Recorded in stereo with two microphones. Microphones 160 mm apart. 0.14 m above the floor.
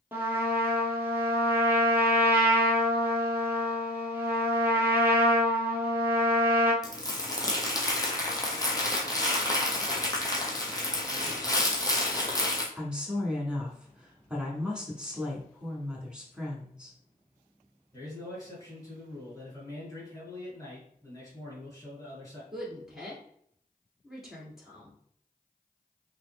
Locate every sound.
0.1 s a trumpet: 15° right (ahead or behind), 1.1 m
6.8 s crumpling: 25° left (ahead or behind), 1.2 m
12.8 s a woman speaking: 5° right (ahead or behind), 1.1 m
17.9 s a man speaking: 20° left (ahead or behind), 2 m
22.5 s a woman speaking: centre (ahead or behind), 2 m